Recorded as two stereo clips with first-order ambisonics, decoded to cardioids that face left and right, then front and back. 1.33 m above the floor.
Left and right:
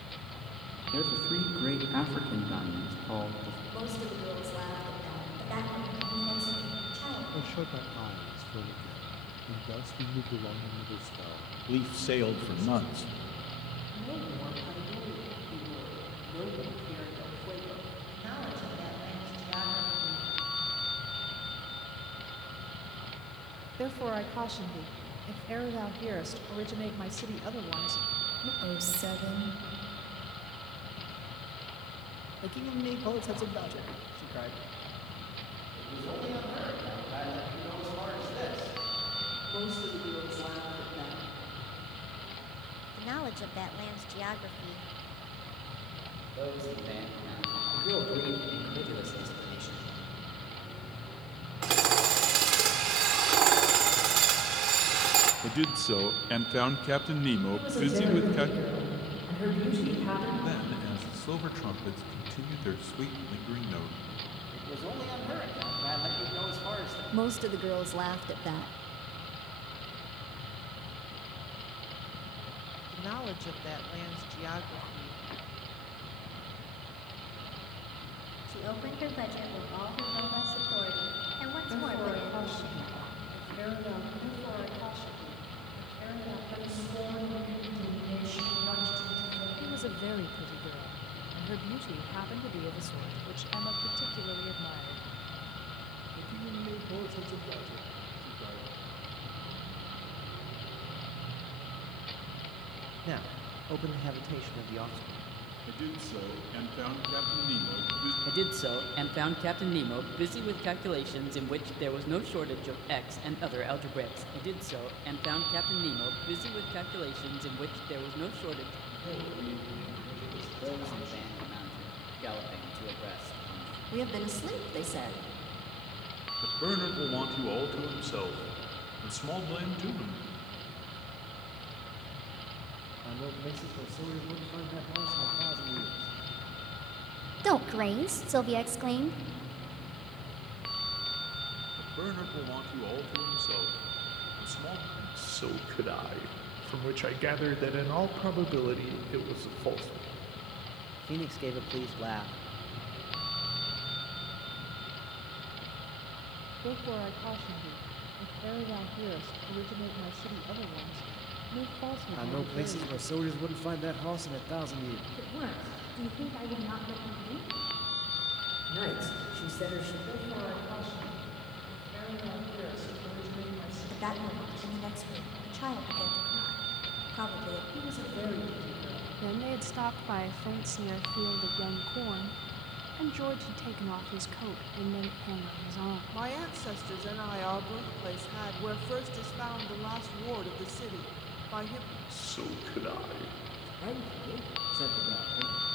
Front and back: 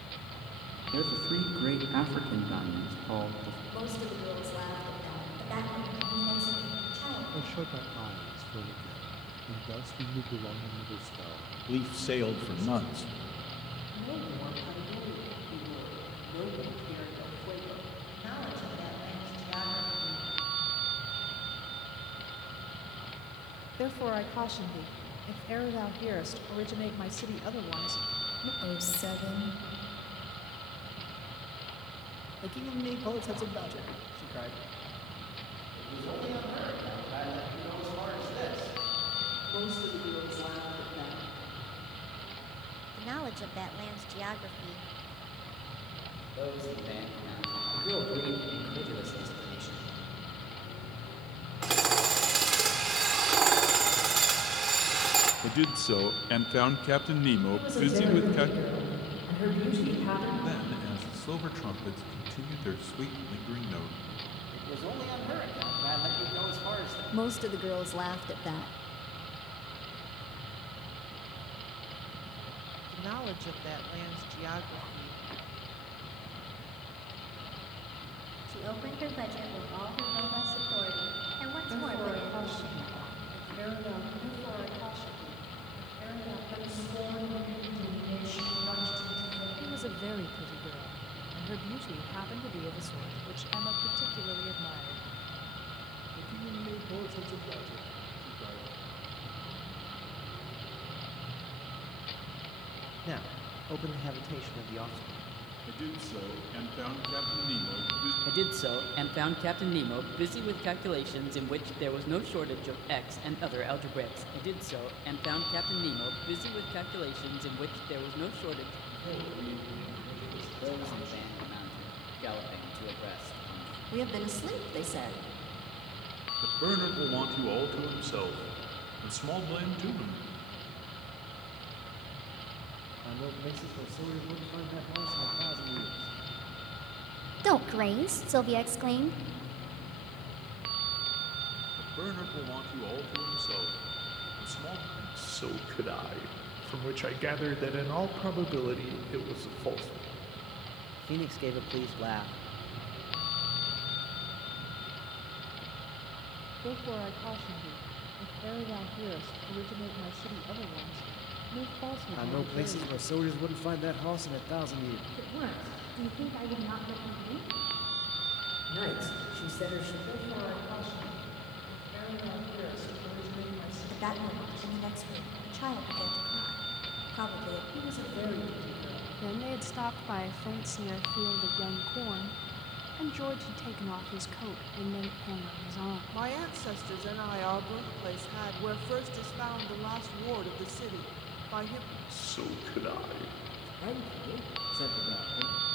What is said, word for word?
There are the three great African diamonds called the... Most of the girls laughed at that, but that one was a child. I shut my eyes for an again, and thus we moved along under the spell. Leaf sailed for months. No more Paideia, we were. No more Tierra del Fuego. Knowledge of that land's geography. Therefore I caution thee, if e'er thou hearest originate my city otherwise. oh seven. The king of Naples has a daughter, she cried. It was only on her account that I let you go as far as this. Most of the girls laughed at that. The knowledge of that land's geography. Those in the band now. The girl breathed an incredulous exclamation. I did so, and found Captain Nemo busy with cat... And her beauty happened... Then, as the silver trumpets continued their sweet, lingering note... It was only on her account that I let you go as far as... The... Most of the girls laughed at that. The knowledge of that land's geography... She opened her budget with all her robust authority, and once more put in caution. If e'er thou, therefore I caution thee, if e'er thou hadst sworn with indignation rushed into the... She was a very pretty girl, and her beauty happened to be of a sort which Emma particularly admired. The king of Naples has a daughter, she cried. Now, open the habitation of the offspring. I did so, and found Captain Nemo busy... I did so, and found Captain Nemo busy with calculations in which there was no shortage of x and other algebraics. I did so, and found Captain Nemo busy with calculations in which there was no shortage... Those in the band mounted, galloping to abreast. We have been asleep, they said. But Bernard will want you all to himself, and small blame to him. On what basis will Sylvia would find that horse in a thousand years? Don't graze, Sylvia exclaimed. But Bernard will want you all to himself, and small blame. So could I, from which I gathered that in all probability it was a false one. Phoenix gave a pleased laugh. Therefore I caution thee, if e'er thou hearest originate my city otherwise, no falsehood. I know places where soldiers wouldn't find that horse in a thousand years. If it weren't, do you think I would not let you leave? Knights, she said her ship. Therefore I caution thee, if e'er thou hearest originate my city. At that moment, in the next room, a child began to cry. Probably he was a very pretty girl. Then they had stopped by a fence near a field of young corn, and George had taken off his coat and let it hang on his arm. My ancestors and I our birthplace had where first is found the last ward of the city, by him. So could I. Thank you, said the doctor.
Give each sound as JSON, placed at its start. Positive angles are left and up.
{"t": 0.9, "sound": "a man speaking", "azimuth_deg": 170, "distance_m": 2.5}
{"t": 3.7, "sound": "a woman speaking", "azimuth_deg": 5, "distance_m": 5.0}
{"t": 5.4, "sound": "a woman speaking", "azimuth_deg": -135, "distance_m": 8.0}
{"t": 7.3, "sound": "a man speaking", "azimuth_deg": 115, "distance_m": 0.5}
{"t": 11.7, "sound": "a man speaking", "azimuth_deg": 65, "distance_m": 1.0}
{"t": 13.9, "sound": "a woman speaking", "azimuth_deg": 10, "distance_m": 3.0}
{"t": 18.1, "sound": "a woman speaking", "azimuth_deg": -45, "distance_m": 7.5}
{"t": 23.8, "sound": "a woman speaking", "azimuth_deg": -15, "distance_m": 1.0}
{"t": 28.6, "sound": "a woman speaking", "azimuth_deg": -50, "distance_m": 1.7}
{"t": 32.4, "sound": "a man speaking", "azimuth_deg": 80, "distance_m": 1.5}
{"t": 35.7, "sound": "a man speaking", "azimuth_deg": -165, "distance_m": 8.5}
{"t": 39.5, "sound": "a woman speaking", "azimuth_deg": 10, "distance_m": 4.0}
{"t": 43.0, "sound": "a woman speaking", "azimuth_deg": 110, "distance_m": 0.6}
{"t": 46.4, "sound": "a man speaking", "azimuth_deg": -40, "distance_m": 5.0}
{"t": 47.7, "sound": "a man speaking", "azimuth_deg": 85, "distance_m": 5.0}
{"t": 51.6, "sound": "hammering", "azimuth_deg": -115, "distance_m": 1.4}
{"t": 55.4, "sound": "a man speaking", "azimuth_deg": 0, "distance_m": 0.6}
{"t": 57.5, "sound": "a woman speaking", "azimuth_deg": 10, "distance_m": 6.0}
{"t": 60.4, "sound": "a man speaking", "azimuth_deg": 65, "distance_m": 1.6}
{"t": 64.5, "sound": "a man speaking", "azimuth_deg": 180, "distance_m": 3.5}
{"t": 67.1, "sound": "a woman speaking", "azimuth_deg": -70, "distance_m": 0.5}
{"t": 72.9, "sound": "a woman speaking", "azimuth_deg": 145, "distance_m": 0.7}
{"t": 78.5, "sound": "a woman speaking", "azimuth_deg": 115, "distance_m": 2.5}
{"t": 81.7, "sound": "a woman speaking", "azimuth_deg": 115, "distance_m": 2.5}
{"t": 84.2, "sound": "a woman speaking", "azimuth_deg": 75, "distance_m": 3.0}
{"t": 86.5, "sound": "a woman speaking", "azimuth_deg": -50, "distance_m": 9.5}
{"t": 89.6, "sound": "a woman speaking", "azimuth_deg": 95, "distance_m": 0.8}
{"t": 96.2, "sound": "a man speaking", "azimuth_deg": -125, "distance_m": 1.8}
{"t": 103.0, "sound": "a man speaking", "azimuth_deg": -80, "distance_m": 0.9}
{"t": 105.7, "sound": "a man speaking", "azimuth_deg": -95, "distance_m": 2.5}
{"t": 108.2, "sound": "a man speaking", "azimuth_deg": -140, "distance_m": 1.1}
{"t": 114.3, "sound": "a man speaking", "azimuth_deg": -30, "distance_m": 0.8}
{"t": 118.9, "sound": "a man speaking", "azimuth_deg": -170, "distance_m": 5.5}
{"t": 120.6, "sound": "a man speaking", "azimuth_deg": 15, "distance_m": 2.0}
{"t": 123.9, "sound": "a woman speaking", "azimuth_deg": -145, "distance_m": 1.8}
{"t": 126.4, "sound": "a man speaking", "azimuth_deg": 170, "distance_m": 1.9}
{"t": 133.0, "sound": "a man speaking", "azimuth_deg": -160, "distance_m": 1.5}
{"t": 137.4, "sound": "a woman speaking", "azimuth_deg": -155, "distance_m": 0.7}
{"t": 141.8, "sound": "a man speaking", "azimuth_deg": -105, "distance_m": 1.4}
{"t": 145.0, "sound": "a man speaking", "azimuth_deg": -105, "distance_m": 1.1}
{"t": 151.0, "sound": "a man speaking", "azimuth_deg": -170, "distance_m": 0.7}
{"t": 156.6, "sound": "a woman speaking", "azimuth_deg": -115, "distance_m": 0.7}
{"t": 162.2, "sound": "a man speaking", "azimuth_deg": -10, "distance_m": 0.7}
{"t": 165.1, "sound": "a woman speaking", "azimuth_deg": 175, "distance_m": 2.0}
{"t": 168.7, "sound": "a woman speaking", "azimuth_deg": 40, "distance_m": 4.5}
{"t": 170.1, "sound": "a woman speaking", "azimuth_deg": 0, "distance_m": 6.5}
{"t": 173.9, "sound": "a woman speaking", "azimuth_deg": 30, "distance_m": 2.5}
{"t": 177.7, "sound": "a woman speaking", "azimuth_deg": 15, "distance_m": 3.5}
{"t": 179.2, "sound": "a woman speaking", "azimuth_deg": -75, "distance_m": 0.7}
{"t": 186.1, "sound": "a woman speaking", "azimuth_deg": -170, "distance_m": 1.2}
{"t": 191.9, "sound": "a man speaking", "azimuth_deg": 20, "distance_m": 2.0}
{"t": 193.8, "sound": "a man speaking", "azimuth_deg": 25, "distance_m": 1.9}